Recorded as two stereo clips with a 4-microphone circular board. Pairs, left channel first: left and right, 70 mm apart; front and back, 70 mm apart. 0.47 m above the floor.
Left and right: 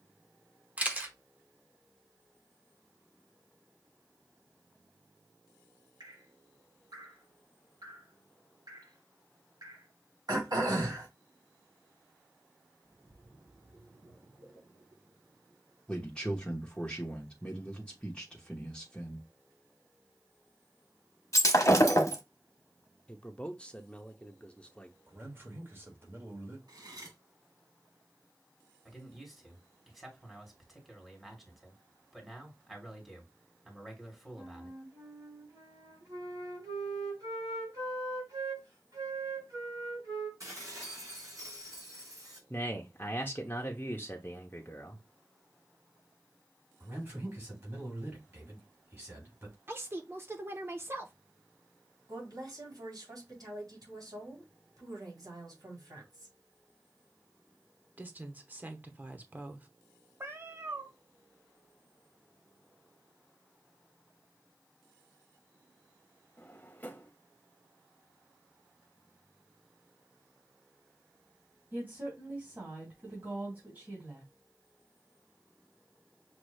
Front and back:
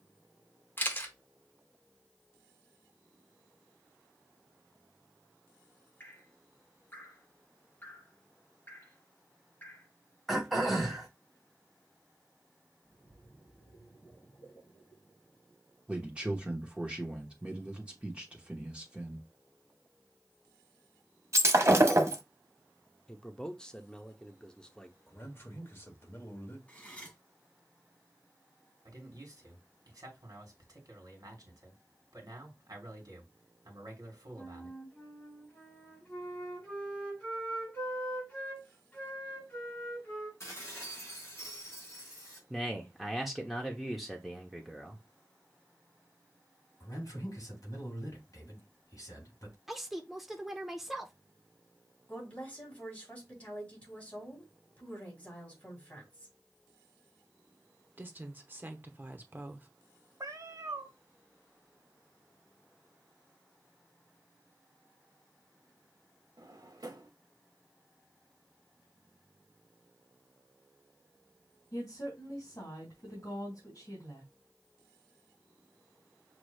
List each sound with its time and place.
0.8 s a camera shutter: 35° right, 0.9 m
6.0 s dripping: 60° right, 2.5 m
10.3 s throat clearing: 90° right, 2.5 m
12.8 s a splash: 50° right, 4 m
15.9 s a man speaking: 140° left, 1.0 m
21.3 s breaking glass: 130° left, 1.1 m
23.1 s a man speaking: 55° left, 0.7 m
25.1 s a man speaking: 45° right, 1.6 m
26.7 s cutlery clinking: 70° right, 1.8 m
28.9 s a man speaking: 175° right, 2.5 m
34.4 s a flute: 65° right, 3 m
40.4 s dishes clattering: 50° right, 3.5 m
42.5 s a man speaking: 90° left, 0.8 m
46.8 s a man speaking: 40° right, 4.5 m
49.7 s a woman speaking: 95° right, 0.8 m
52.1 s a woman speaking: 70° right, 4 m
58.0 s a woman speaking: 140° right, 0.8 m
60.2 s a cat meowing: 145° right, 0.8 m
66.4 s a drawer: 155° left, 0.7 m
71.7 s a woman speaking: 30° right, 3 m